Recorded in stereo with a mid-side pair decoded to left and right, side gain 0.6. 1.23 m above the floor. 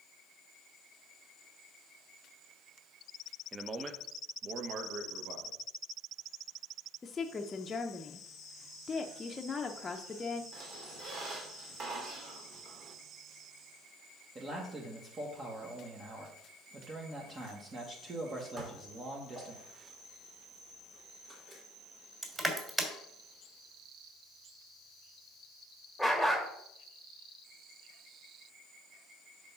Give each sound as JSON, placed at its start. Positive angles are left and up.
{"t": 3.5, "sound": "a man speaking", "azimuth_deg": -25, "distance_m": 0.9}
{"t": 7.0, "sound": "a woman speaking", "azimuth_deg": 25, "distance_m": 0.6}
{"t": 10.5, "sound": "a squeak", "azimuth_deg": -50, "distance_m": 1.8}
{"t": 14.3, "sound": "a man speaking", "azimuth_deg": -30, "distance_m": 1.3}
{"t": 18.6, "sound": "dishes clattering", "azimuth_deg": -35, "distance_m": 2.5}
{"t": 22.2, "sound": "crushing", "azimuth_deg": -20, "distance_m": 2.5}
{"t": 26.0, "sound": "a dog barking", "azimuth_deg": -10, "distance_m": 2.0}